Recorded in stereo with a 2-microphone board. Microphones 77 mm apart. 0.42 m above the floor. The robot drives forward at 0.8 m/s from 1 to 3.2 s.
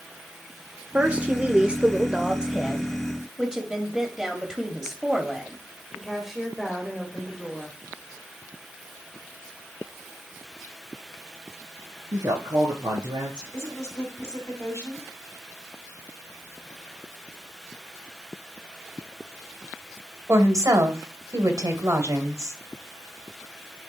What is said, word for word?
First, you release the little dog's head, which had been bent down between his forelegs. The cashier bowed and opened the door. You felt called upon to answer. Isn't this Big Pacific Ocean? For himself, he would take lodgings.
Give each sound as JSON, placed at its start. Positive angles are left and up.
{"t": 0.9, "sound": "a woman speaking", "side_deg": -20, "distance_m": 1.0}
{"t": 6.0, "sound": "a woman speaking", "side_deg": -5, "distance_m": 2.0}
{"t": 12.1, "sound": "a woman speaking", "side_deg": -85, "distance_m": 6.0}
{"t": 13.5, "sound": "a woman speaking", "side_deg": 45, "distance_m": 3.5}
{"t": 20.3, "sound": "a woman speaking", "side_deg": -50, "distance_m": 2.0}